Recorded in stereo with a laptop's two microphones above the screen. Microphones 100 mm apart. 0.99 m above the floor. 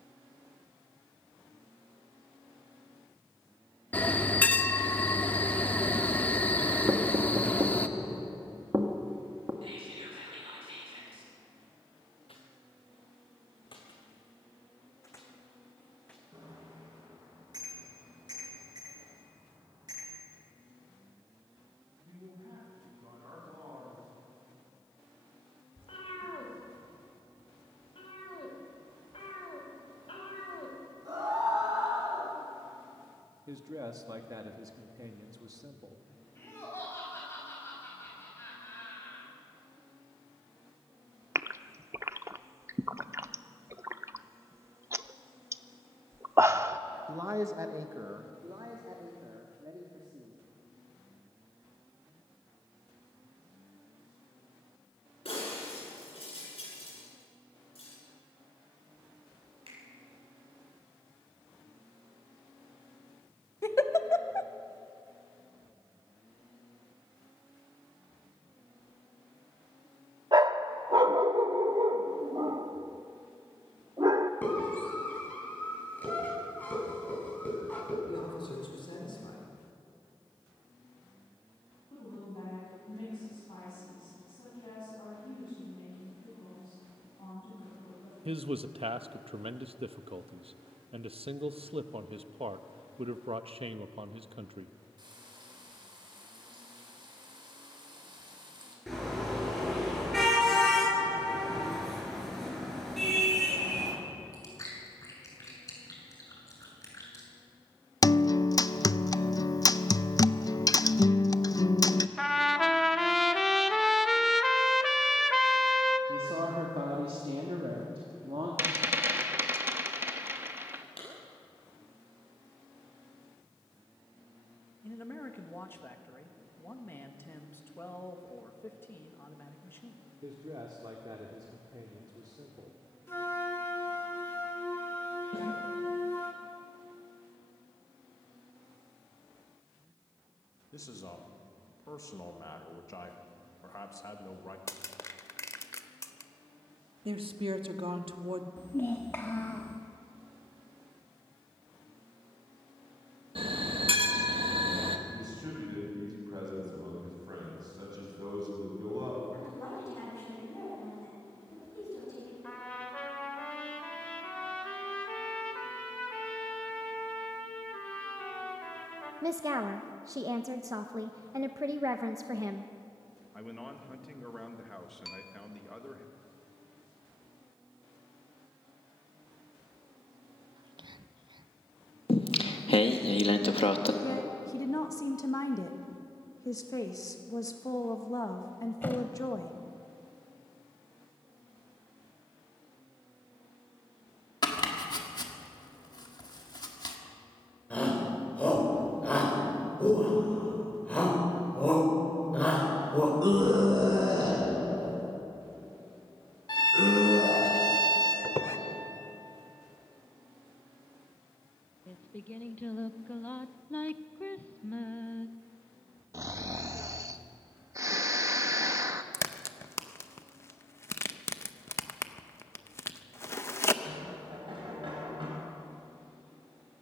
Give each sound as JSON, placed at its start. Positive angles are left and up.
{"t": 3.9, "sound": "a bell", "side_deg": 15, "distance_m": 0.7}
{"t": 6.9, "sound": "knocking", "side_deg": -40, "distance_m": 1.4}
{"t": 9.6, "sound": "whispering", "side_deg": -70, "distance_m": 3.0}
{"t": 12.3, "sound": "footsteps", "side_deg": 70, "distance_m": 4.0}
{"t": 16.3, "sound": "a bicycle bell", "side_deg": -45, "distance_m": 10.0}
{"t": 22.1, "sound": "a man speaking", "side_deg": -50, "distance_m": 9.0}
{"t": 25.8, "sound": "a cat meowing", "side_deg": 70, "distance_m": 3.5}
{"t": 31.1, "sound": "a scream", "side_deg": -40, "distance_m": 5.0}
{"t": 33.5, "sound": "a man speaking", "side_deg": -35, "distance_m": 1.5}
{"t": 36.4, "sound": "laughter", "side_deg": 25, "distance_m": 6.5}
{"t": 41.4, "sound": "a gasp", "side_deg": -30, "distance_m": 0.6}
{"t": 47.1, "sound": "a man speaking", "side_deg": -35, "distance_m": 1.0}
{"t": 48.4, "sound": "a man speaking", "side_deg": -45, "distance_m": 2.0}
{"t": 55.2, "sound": "breaking glass", "side_deg": 80, "distance_m": 8.5}
{"t": 59.7, "sound": "a finger snap", "side_deg": -75, "distance_m": 6.5}
{"t": 63.6, "sound": "a giggle", "side_deg": 30, "distance_m": 1.0}
{"t": 70.3, "sound": "a dog barking", "side_deg": -45, "distance_m": 0.6}
{"t": 74.4, "sound": "a scream", "side_deg": 20, "distance_m": 9.5}
{"t": 78.1, "sound": "a man speaking", "side_deg": 60, "distance_m": 3.0}
{"t": 81.9, "sound": "a woman speaking", "side_deg": 45, "distance_m": 9.0}
{"t": 88.2, "sound": "a man speaking", "side_deg": -80, "distance_m": 0.7}
{"t": 95.0, "sound": "frying", "side_deg": -55, "distance_m": 3.0}
{"t": 98.9, "sound": "a car horn", "side_deg": 0, "distance_m": 8.5}
{"t": 104.3, "sound": "chewing", "side_deg": 35, "distance_m": 6.0}
{"t": 108.0, "sound": "a guitar", "side_deg": 40, "distance_m": 0.5}
{"t": 112.2, "sound": "a trumpet", "side_deg": 0, "distance_m": 1.1}
{"t": 116.1, "sound": "a woman speaking", "side_deg": -65, "distance_m": 2.0}
{"t": 118.6, "sound": "a rattle", "side_deg": -25, "distance_m": 1.4}
{"t": 121.0, "sound": "a clap", "side_deg": 75, "distance_m": 5.5}
{"t": 124.8, "sound": "a man speaking", "side_deg": 25, "distance_m": 1.4}
{"t": 130.2, "sound": "a man speaking", "side_deg": -45, "distance_m": 1.9}
{"t": 133.1, "sound": "a flute", "side_deg": 25, "distance_m": 2.5}
{"t": 135.3, "sound": "a snare drum", "side_deg": 90, "distance_m": 8.0}
{"t": 140.7, "sound": "a man speaking", "side_deg": 35, "distance_m": 1.4}
{"t": 144.7, "sound": "crushing", "side_deg": 30, "distance_m": 0.9}
{"t": 147.1, "sound": "a woman speaking", "side_deg": -65, "distance_m": 1.5}
{"t": 148.6, "sound": "a child speaking", "side_deg": 25, "distance_m": 1.3}
{"t": 153.3, "sound": "a bell", "side_deg": -65, "distance_m": 1.5}
{"t": 155.1, "sound": "a man speaking", "side_deg": -45, "distance_m": 6.0}
{"t": 159.3, "sound": "a woman speaking", "side_deg": 35, "distance_m": 9.5}
{"t": 162.4, "sound": "a trumpet", "side_deg": 15, "distance_m": 2.0}
{"t": 169.2, "sound": "a woman speaking", "side_deg": -35, "distance_m": 0.7}
{"t": 173.3, "sound": "a man speaking", "side_deg": 5, "distance_m": 1.4}
{"t": 175.1, "sound": "a bell", "side_deg": 0, "distance_m": 1.1}
{"t": 180.6, "sound": "whispering", "side_deg": -50, "distance_m": 0.6}
{"t": 182.1, "sound": "singing", "side_deg": 75, "distance_m": 1.2}
{"t": 184.0, "sound": "a woman speaking", "side_deg": 35, "distance_m": 1.5}
{"t": 188.8, "sound": "a thud", "side_deg": 20, "distance_m": 1.7}
{"t": 194.4, "sound": "chopping", "side_deg": 45, "distance_m": 1.6}
{"t": 197.7, "sound": "a shout", "side_deg": 15, "distance_m": 4.0}
{"t": 203.2, "sound": "a scream", "side_deg": -45, "distance_m": 9.0}
{"t": 206.5, "sound": "a violin", "side_deg": 50, "distance_m": 5.0}
{"t": 208.2, "sound": "a squeak", "side_deg": 25, "distance_m": 1.1}
{"t": 211.9, "sound": "singing", "side_deg": 20, "distance_m": 0.5}
{"t": 216.1, "sound": "snoring", "side_deg": -30, "distance_m": 0.6}
{"t": 219.1, "sound": "a crack", "side_deg": 25, "distance_m": 0.6}
{"t": 223.8, "sound": "knocking", "side_deg": -60, "distance_m": 5.0}